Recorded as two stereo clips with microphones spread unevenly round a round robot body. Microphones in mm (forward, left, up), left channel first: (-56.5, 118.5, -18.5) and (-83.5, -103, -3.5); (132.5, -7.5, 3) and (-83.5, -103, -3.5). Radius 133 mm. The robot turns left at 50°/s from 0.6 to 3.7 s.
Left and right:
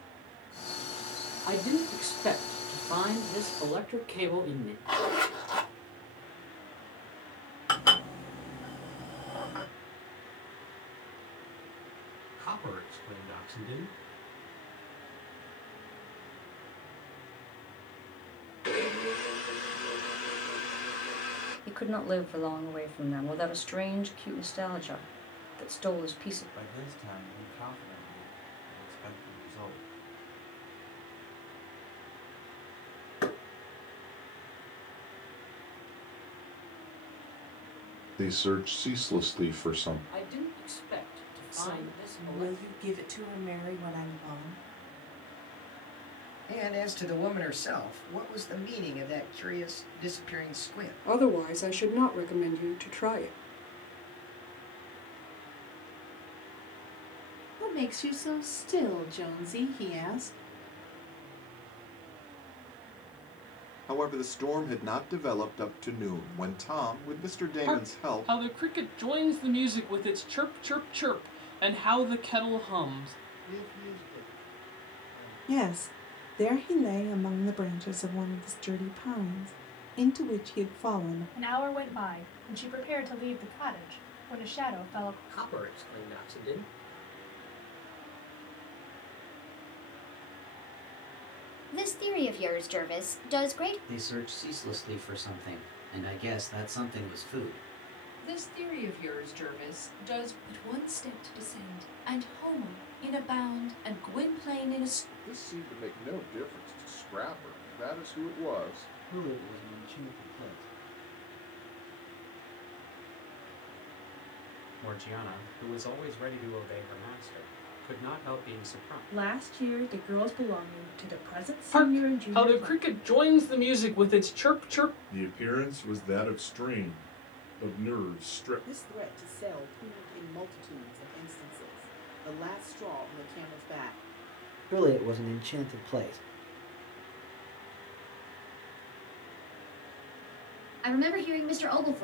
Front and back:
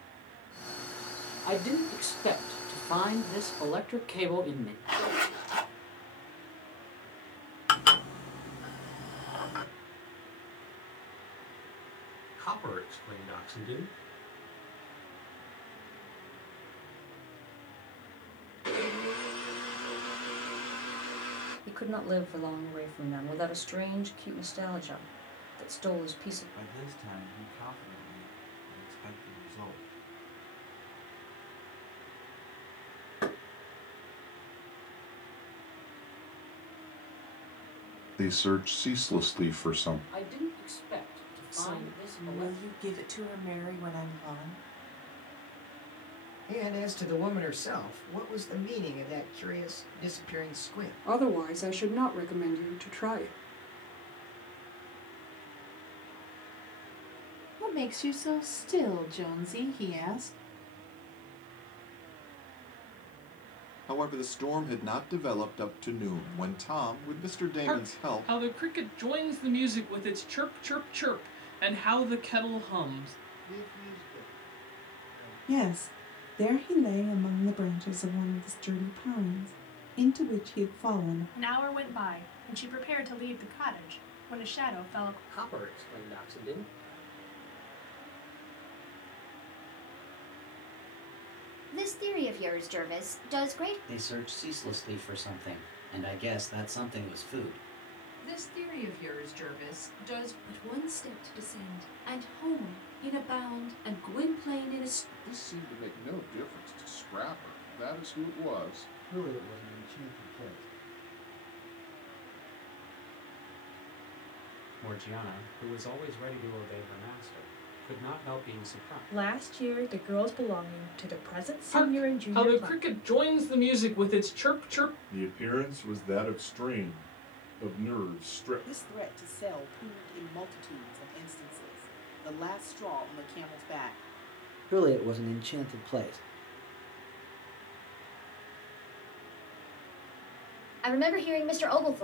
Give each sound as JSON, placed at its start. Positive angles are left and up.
{"t": 1.4, "sound": "a man speaking", "azimuth_deg": 40, "distance_m": 1.3}
{"t": 4.8, "sound": "a zipper", "azimuth_deg": 35, "distance_m": 1.5}
{"t": 7.7, "sound": "dishes clattering", "azimuth_deg": 10, "distance_m": 1.0}
{"t": 12.4, "sound": "a man speaking", "azimuth_deg": -55, "distance_m": 2.0}
{"t": 18.6, "sound": "a blender", "azimuth_deg": 95, "distance_m": 2.5}
{"t": 21.7, "sound": "a woman speaking", "azimuth_deg": 155, "distance_m": 0.9}
{"t": 26.6, "sound": "a man speaking", "azimuth_deg": 60, "distance_m": 2.0}
{"t": 33.2, "sound": "knocking", "azimuth_deg": 100, "distance_m": 2.0}
{"t": 38.2, "sound": "a man speaking", "azimuth_deg": -45, "distance_m": 0.8}
{"t": 40.1, "sound": "a man speaking", "azimuth_deg": 80, "distance_m": 2.5}
{"t": 41.5, "sound": "a woman speaking", "azimuth_deg": -100, "distance_m": 1.4}
{"t": 46.5, "sound": "a man speaking", "azimuth_deg": 90, "distance_m": 2.5}
{"t": 51.0, "sound": "a woman speaking", "azimuth_deg": 115, "distance_m": 0.9}
{"t": 57.6, "sound": "a woman speaking", "azimuth_deg": 65, "distance_m": 1.3}
{"t": 63.9, "sound": "a man speaking", "azimuth_deg": 55, "distance_m": 0.6}
{"t": 67.7, "sound": "a woman speaking", "azimuth_deg": -160, "distance_m": 0.8}
{"t": 73.5, "sound": "a man speaking", "azimuth_deg": 75, "distance_m": 2.5}
{"t": 75.5, "sound": "a woman speaking", "azimuth_deg": 70, "distance_m": 0.9}
{"t": 81.3, "sound": "a woman speaking", "azimuth_deg": 15, "distance_m": 1.3}
{"t": 85.3, "sound": "a man speaking", "azimuth_deg": 105, "distance_m": 2.5}
{"t": 91.7, "sound": "a woman speaking", "azimuth_deg": 135, "distance_m": 0.9}
{"t": 93.9, "sound": "a man speaking", "azimuth_deg": -100, "distance_m": 1.5}
{"t": 98.2, "sound": "a woman speaking", "azimuth_deg": 70, "distance_m": 2.5}
{"t": 100.5, "sound": "a woman speaking", "azimuth_deg": 75, "distance_m": 3.0}
{"t": 105.1, "sound": "a man speaking", "azimuth_deg": 25, "distance_m": 0.8}
{"t": 109.1, "sound": "a man speaking", "azimuth_deg": 95, "distance_m": 3.0}
{"t": 114.8, "sound": "a man speaking", "azimuth_deg": 90, "distance_m": 1.9}
{"t": 119.1, "sound": "a woman speaking", "azimuth_deg": -65, "distance_m": 1.9}
{"t": 121.7, "sound": "a woman speaking", "azimuth_deg": 80, "distance_m": 2.0}
{"t": 125.1, "sound": "a man speaking", "azimuth_deg": 110, "distance_m": 2.5}
{"t": 128.7, "sound": "a woman speaking", "azimuth_deg": -35, "distance_m": 1.2}
{"t": 134.7, "sound": "a man speaking", "azimuth_deg": -125, "distance_m": 0.8}
{"t": 140.8, "sound": "a woman speaking", "azimuth_deg": -60, "distance_m": 1.9}